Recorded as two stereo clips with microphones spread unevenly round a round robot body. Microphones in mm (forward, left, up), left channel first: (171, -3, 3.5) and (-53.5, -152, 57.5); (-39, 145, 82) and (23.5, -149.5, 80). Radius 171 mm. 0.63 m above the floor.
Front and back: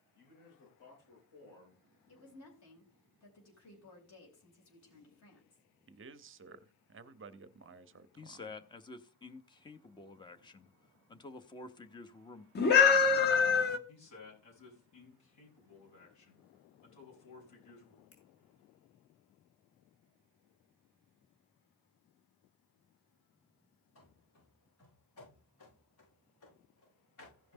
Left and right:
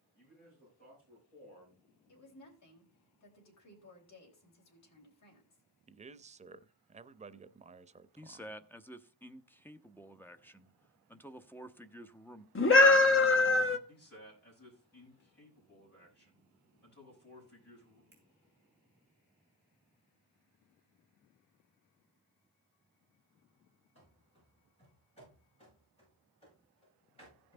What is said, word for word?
Even as the thoughts were formed, it was nothing that the decree bore a date since his return to France. He is, sir. Everybody admires our Tom. He sat as if incapable of action until the four figures were removed. No! He sat as if incapable of action until the four figures were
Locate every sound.
0.1 s a man speaking: 45° left, 9 m; by 1.8 s 35° left, 11 m
2.1 s a woman speaking: 70° left, 4 m
5.9 s a man speaking: 130° right, 0.7 m
8.2 s a man speaking: 25° left, 0.7 m
12.6 s a scream: 65° left, 1.1 m
13.9 s a man speaking: 45° left, 6.5 m
18.1 s a finger snap: 5° left, 5.5 m
23.9 s running footsteps: 30° left, 9.5 m